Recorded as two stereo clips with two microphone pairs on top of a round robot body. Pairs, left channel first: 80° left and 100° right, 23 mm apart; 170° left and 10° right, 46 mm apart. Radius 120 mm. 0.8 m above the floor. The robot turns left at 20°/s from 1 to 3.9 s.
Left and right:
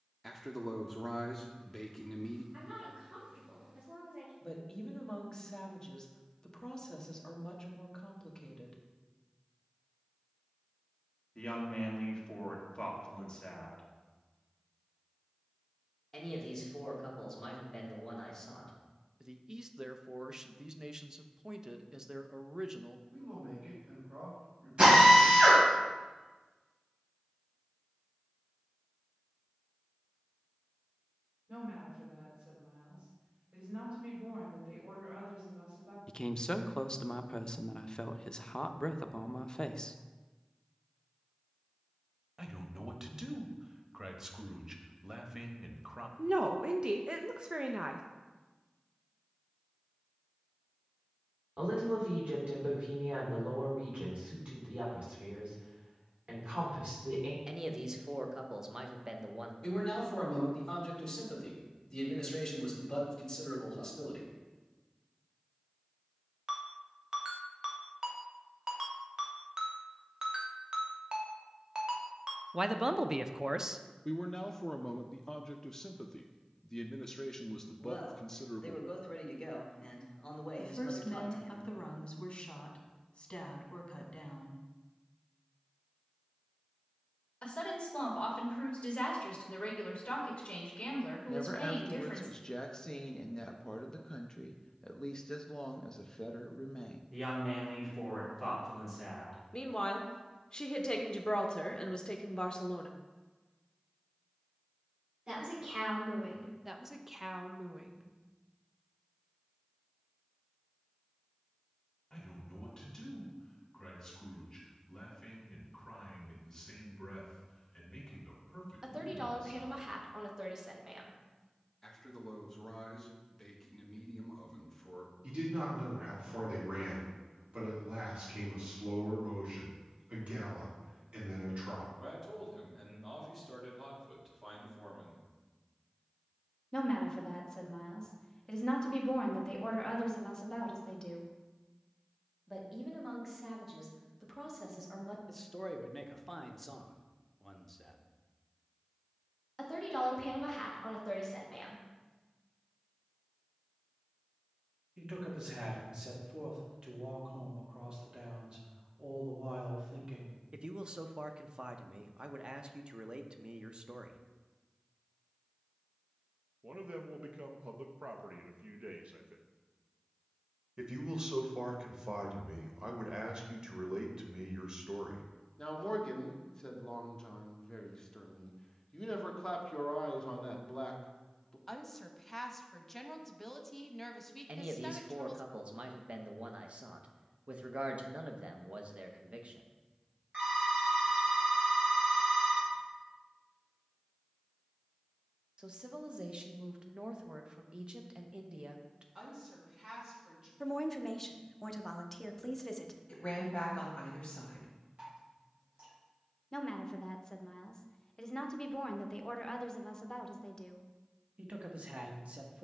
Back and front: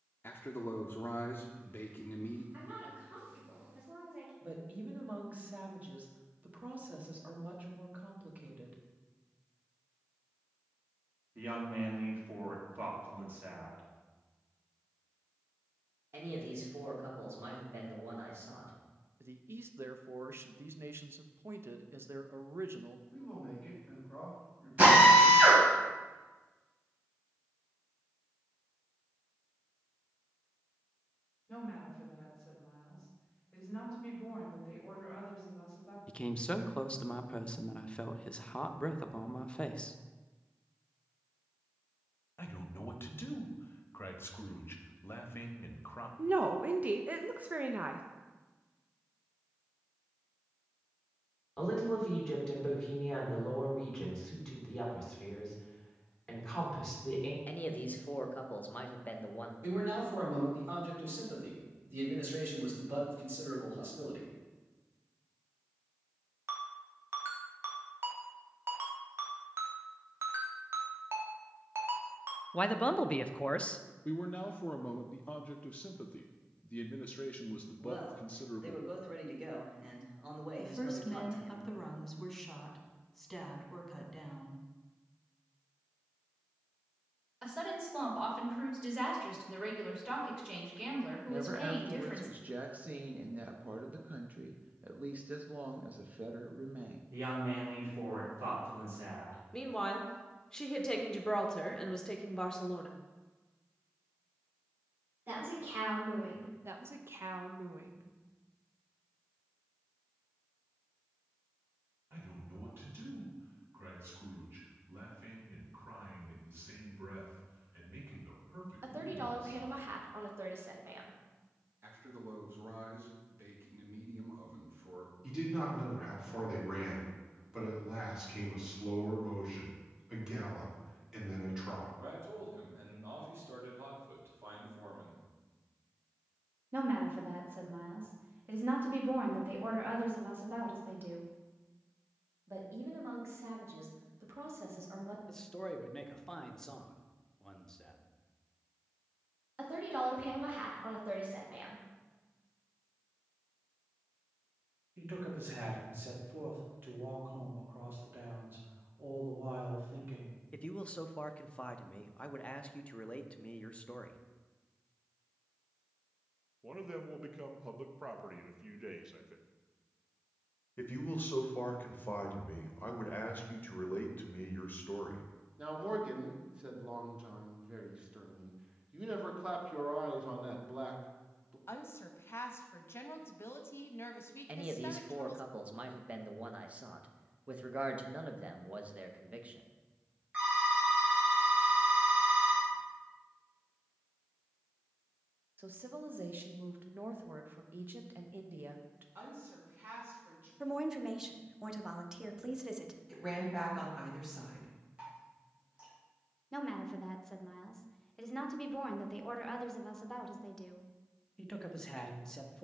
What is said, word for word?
After the loaves rise, baking the meat. I'm not uncomfortable as long as I can. But even among savages, the processes are much more complicated. The young man leaned forward, thoughtful and sad. Any of these four couples might have been the one I sought. The East, therefore, should these nations have pointed as their original. We will make it, Pencroft replied Robert. No matter for that, said Miles. It is not to be borne that they order others of us about. He came so close to my person that I felt his hot breath upon my face. I don't know what to do, cried Scrooge, laughing and crying. No, indeed, it looks very nice. A little of Egypt and Bohemia and the lower regions suited the upper spheres, encompassed the Any of these four couples might have been the one. We were now for a moment the object of sympathy. The administration was the butt of considerable hostility. Why, the bumblebee, of course. We were now for a moment the object of sympathy. The administration was the butt well, of considerable. They were both ready to go, and on the way the his mother talked to him. Up the rungs were shot, stabbed, or cut down. A sudden slump often proves disastrous to the regular stock exchange gambler who Never is paying difference. Was Jack seen in that part of the country, at least as long as a fetter remained. The young man leaned forward, thoughtful and sad. Meanwhile, she had taken Gibraltar and was taking Barcelona. That was a cow mooing. That was a cow mooing. I don't know what to do, cried Scrooge, laughing and crying in the same breath, and making a perfect. A thirty dollar Panama hat on a thirty cent man. After the loaves rise, bake in a medium oven for. He did not know how far they ran, but at last came a slower motion, a gallop, and then a trot. I told him, and off he started hotfoot to find the foreman. No matter for that, said Miles. It is not to be borne that they order others of us about as they do. But even among savages, the processes are much. This story would make a fine song, one said. A thirty dollar Panama hat on a thirty cent man. He took up his hat and set forth to walk home across the downs, all the while thinking, if you will so far confide in me, I would ask you to relate to me your story. One of them will become public property in a few days, I think. If you will so far confide in me, I would ask you to relate to me your story. Now, Morgan, said Long John very sternly, you never clap your eyes on that black. Unsurpassed for general debility, nervous weakness. Any of these four troubles. Couples might have been the one I sought. With regard to none of them was there conviction. So civilization moved northward from Egypt and India. Unsurpassed for... For more information or to volunteer, please visit... It ran back on either side. No matter for that, said Miles. It is not to be borne that they order others of us about as they do. He took up his hat and set forth.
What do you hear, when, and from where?
0.2 s a man speaking: 155° left, 0.6 m; by 2.4 s 125° left, 0.6 m
2.5 s a woman speaking: 50° right, 1.8 m; by 4.3 s 75° right, 1.8 m
4.4 s a woman speaking: 40° left, 1.5 m
11.3 s a woman speaking: 40° left, 1.7 m
16.1 s a man speaking: 15° left, 1.8 m
19.2 s a man speaking: 20° right, 0.6 m
23.1 s a man speaking: 115° right, 3 m
24.8 s a drill: 60° right, 3 m
31.5 s a woman speaking: 110° right, 3.5 m
36.1 s a man speaking: 115° left, 0.6 m
42.4 s a man speaking: 170° right, 0.9 m
46.2 s a woman speaking: 45° right, 0.5 m
51.6 s a woman speaking: 110° right, 2.5 m
57.5 s a man speaking: 165° right, 0.9 m
59.6 s a man speaking: 20° left, 2.5 m
66.5 s a ringtone: 35° right, 0.9 m
72.5 s a man speaking: 165° right, 0.5 m
74.0 s a man speaking: 125° left, 0.5 m
77.8 s a man speaking: 60° left, 1.6 m
80.6 s a woman speaking: 85° left, 1.5 m
87.4 s a woman speaking: 65° left, 1.5 m
91.3 s a woman speaking: 40° left, 0.6 m
97.1 s a woman speaking: 5° right, 2.5 m
99.5 s a woman speaking: 105° left, 0.7 m
105.3 s a woman speaking: 45° right, 3.5 m
106.7 s a woman speaking: 10° right, 0.8 m
112.1 s a man speaking: 20° left, 2.5 m
118.8 s a woman speaking: 25° right, 1.2 m
121.8 s a man speaking: 10° left, 1.6 m
125.2 s a man speaking: 85° right, 2.5 m
132.0 s a man speaking: 10° right, 2 m
136.7 s a woman speaking: 30° left, 1.5 m
142.5 s a woman speaking: 10° right, 1.5 m
145.3 s a man speaking: 120° left, 0.9 m
149.6 s a woman speaking: 30° left, 1.1 m
155.0 s a man speaking: 40° right, 1.9 m
160.5 s a man speaking: 140° right, 0.6 m
166.6 s a man speaking: 80° right, 0.8 m
170.8 s a man speaking: 150° right, 1.1 m
175.6 s a man speaking: 55° left, 1.3 m
181.7 s a woman speaking: 160° left, 0.8 m
184.5 s a man speaking: 65° right, 0.7 m
190.3 s a phone ringing: 70° right, 3.5 m
195.6 s a woman speaking: 45° right, 0.8 m
199.2 s a woman speaking: 35° right, 2 m
200.6 s a woman speaking: 65° left, 0.9 m
203.1 s a woman speaking: 75° left, 1.6 m
205.0 s dripping: 70° right, 3.5 m
206.5 s a woman speaking: 100° left, 0.9 m
211.4 s a man speaking: 115° right, 0.9 m